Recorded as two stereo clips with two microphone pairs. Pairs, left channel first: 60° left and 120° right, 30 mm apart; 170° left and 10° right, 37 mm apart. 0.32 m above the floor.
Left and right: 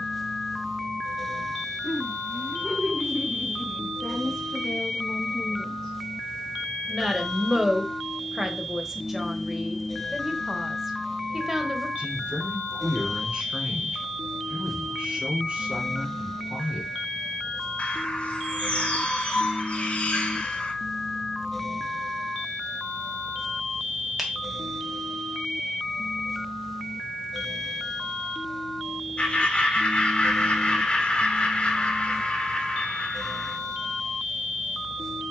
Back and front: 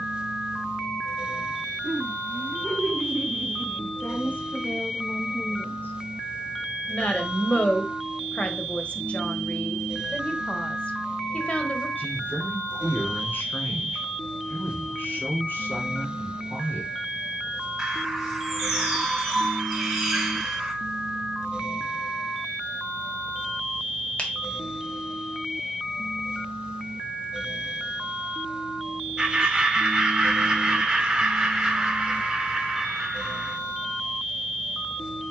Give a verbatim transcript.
Sadness prevailed among the Indians. "Madam Mope!" cried the voice of John Reed. Then he paused. He found the routine very queer and strange. Everything was so silent and quiet.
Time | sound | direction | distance
1.8 | laughter | 175° right | 3 m
4.0 | a woman speaking | 135° left | 3 m
6.9 | a woman speaking | 170° left | 1.1 m
12.0 | a man speaking | 170° right | 3 m
17.8 | a bird | 70° left | 1.7 m
24.2 | a finger snap | 170° left | 1.5 m
29.2 | laughter | 55° left | 1.7 m